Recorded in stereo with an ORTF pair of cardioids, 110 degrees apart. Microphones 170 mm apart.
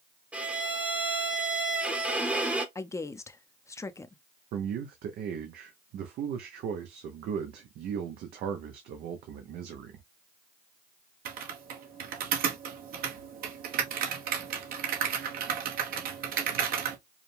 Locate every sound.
0.3 s a violin: 5° right, 0.9 m
2.8 s a woman speaking: 20° left, 0.6 m
4.5 s a man speaking: 70° right, 0.8 m
11.2 s typing on a keyboard: 60° right, 1.2 m